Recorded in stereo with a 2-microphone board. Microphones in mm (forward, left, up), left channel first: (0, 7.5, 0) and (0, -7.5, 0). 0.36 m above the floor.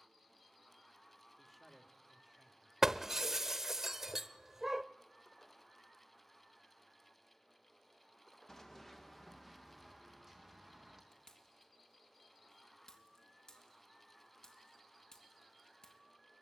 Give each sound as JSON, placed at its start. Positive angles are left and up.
{"t": 1.4, "sound": "a man speaking", "side_deg": 5, "distance_m": 1.5}
{"t": 2.8, "sound": "breaking glass", "side_deg": -25, "distance_m": 0.8}
{"t": 8.5, "sound": "running footsteps", "side_deg": 25, "distance_m": 1.6}
{"t": 11.1, "sound": "a pop", "side_deg": 45, "distance_m": 3.0}